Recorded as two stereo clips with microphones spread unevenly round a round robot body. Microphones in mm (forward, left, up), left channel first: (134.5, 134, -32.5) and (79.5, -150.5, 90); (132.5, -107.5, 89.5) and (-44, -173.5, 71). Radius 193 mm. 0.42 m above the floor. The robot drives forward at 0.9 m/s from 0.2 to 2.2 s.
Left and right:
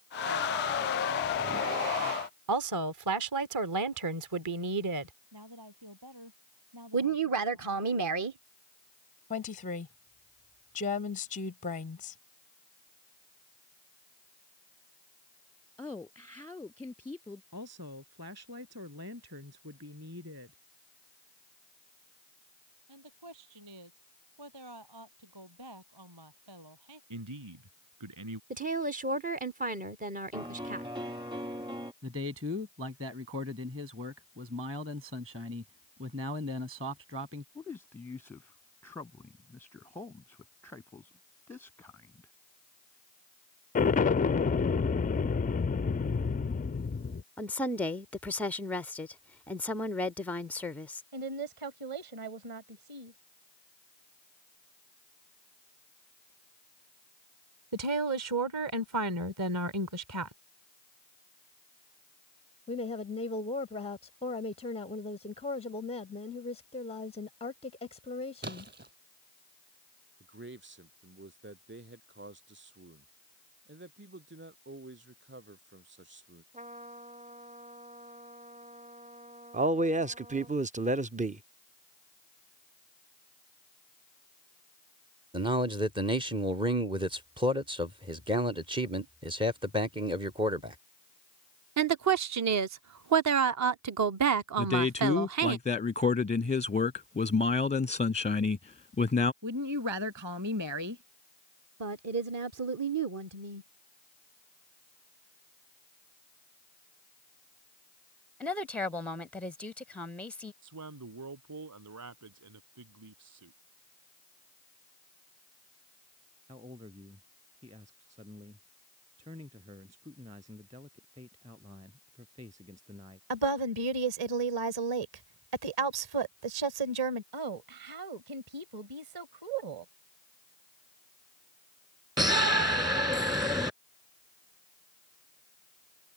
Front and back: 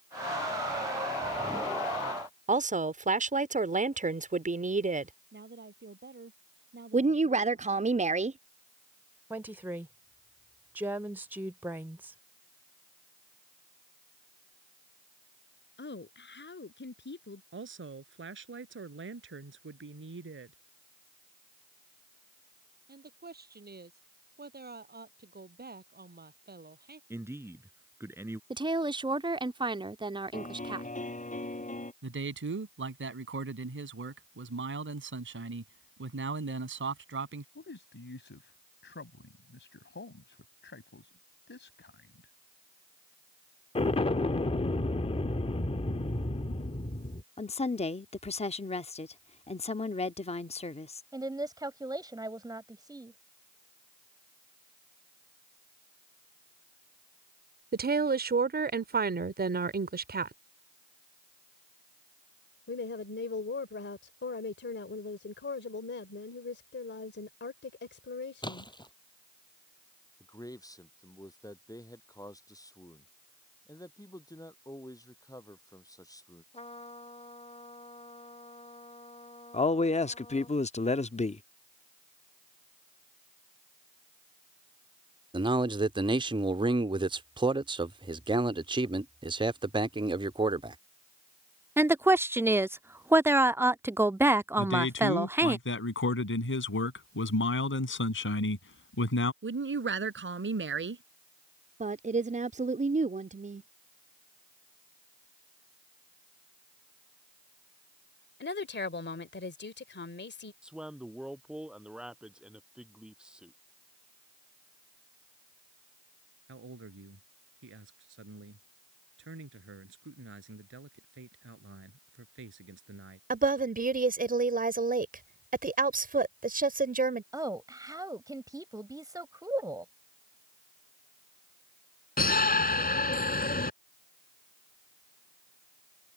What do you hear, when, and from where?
2.5 s a woman speaking: 140° right
5.3 s a woman speaking: 135° right
6.9 s a woman speaking: 140° right
9.3 s a woman speaking: 125° left
15.8 s a woman speaking: straight ahead
17.5 s a woman speaking: 155° right
22.9 s a woman speaking: 125° right
27.1 s a man speaking: 85° right
28.5 s a woman speaking: 175° left
30.3 s a piano: 30° right
32.0 s a man speaking: 165° right
37.5 s a man speaking: 5° left
43.8 s an explosion: 80° left
47.4 s a woman speaking: 50° left
51.1 s a woman speaking: 90° right
57.7 s a woman speaking: 155° right
62.7 s a woman speaking: 30° left
68.4 s a splash: 45° right
70.2 s a man speaking: 50° right
76.5 s a trumpet: 35° right
79.5 s a man speaking: 15° right
85.3 s a man speaking: 160° left
91.8 s a woman speaking: 105° right
94.6 s a man speaking: 15° left
99.4 s a woman speaking: 150° right
101.8 s a woman speaking: 155° right
108.4 s a woman speaking: 5° left
110.6 s a man speaking: 75° right
116.5 s a man speaking: 175° right
123.3 s a woman speaking: 125° right
127.3 s a woman speaking: 90° right
132.2 s a shout: 20° right